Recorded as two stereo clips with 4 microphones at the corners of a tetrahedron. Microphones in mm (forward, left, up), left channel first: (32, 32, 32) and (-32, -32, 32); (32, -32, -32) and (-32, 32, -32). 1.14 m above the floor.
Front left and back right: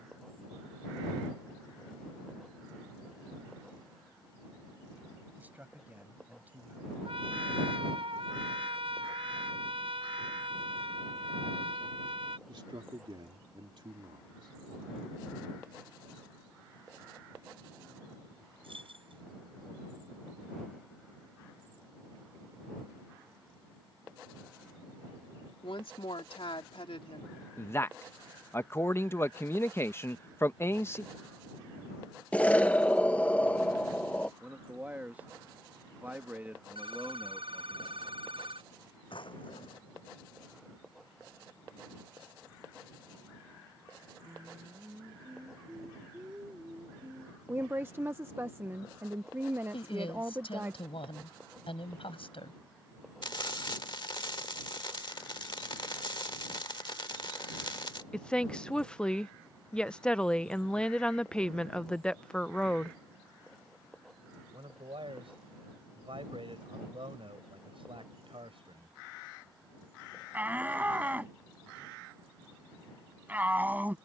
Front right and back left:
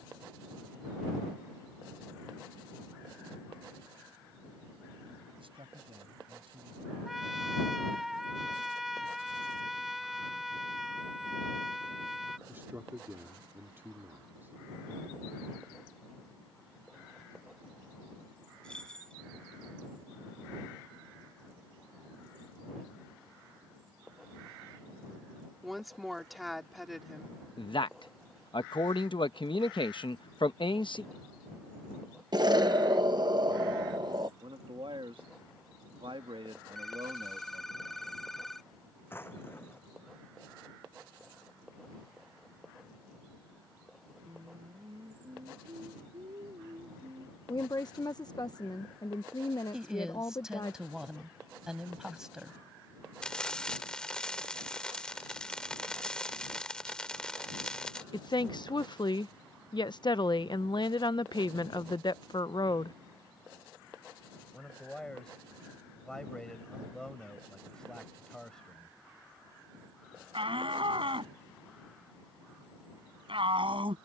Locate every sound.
5.4 s a man speaking: 150° left
7.0 s a trumpet: 135° right
12.5 s a man speaking: 160° right
18.6 s keys jangling: 125° right
25.6 s a woman speaking: 45° left
27.6 s a man speaking: 20° right
32.3 s an explosion: 115° left
34.4 s a man speaking: 150° left
36.8 s a phone ringing: 130° right
39.1 s a drawer: 20° left
44.2 s singing: 160° left
47.5 s a woman speaking: 75° right
49.7 s a woman speaking: 50° left
53.2 s frying: 35° left
58.1 s a woman speaking: 35° right
64.5 s a man speaking: 125° right
70.3 s a shout: 150° left